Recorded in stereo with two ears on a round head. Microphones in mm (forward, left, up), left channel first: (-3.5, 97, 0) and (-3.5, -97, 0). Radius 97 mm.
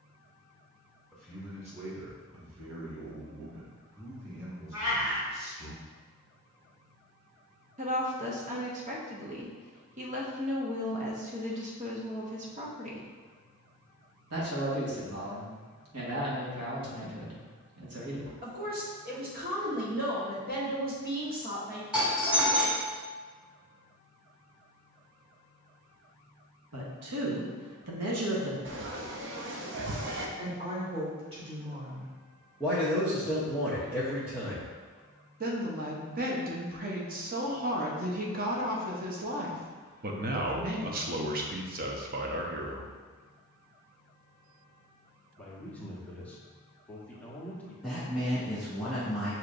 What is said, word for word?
A few minutes later, a very old woman, who the animals believed was Skinny, cut off thus unexpectedly, he left no will as to the disposal of his property. "That's right," said Molly, "and I made vow of knighthood, and so he did." Of course, it was commonly known that Benda was being sought by... But two, the measure of the... and I hope to do more. Why do those as don't want it every time? Then the lad begged and prayed so hard that he got off with his life. But now, Maybe. a slower speed satisfied our hero. By reason of this, both the element... That man is one of my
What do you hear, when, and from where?
1.1 s a man speaking: 10° right (ahead or behind), 1.3 m; by 5.7 s 45° right (ahead or behind), 4 m
4.7 s a cat meowing: 35° right (ahead or behind), 1.9 m
7.8 s a woman speaking: 35° right (ahead or behind), 0.9 m
14.3 s a man speaking: 75° right (ahead or behind), 1.5 m
18.4 s a woman speaking: 45° right (ahead or behind), 1.4 m
21.9 s a doorbell: 5° right (ahead or behind), 1.3 m
26.7 s a man speaking: 80° right, 1.1 m
28.6 s frying: 55° right (ahead or behind), 0.6 m
30.4 s a woman speaking: 25° right (ahead or behind), 1.7 m
32.6 s a man speaking: 5° right (ahead or behind), 0.8 m
35.4 s a woman speaking: 40° right (ahead or behind), 0.8 m
40.0 s a man speaking: 45° right (ahead or behind), 0.6 m
45.4 s a man speaking: 5° left (ahead or behind), 1.0 m
47.8 s a man speaking: 5° right (ahead or behind), 1.7 m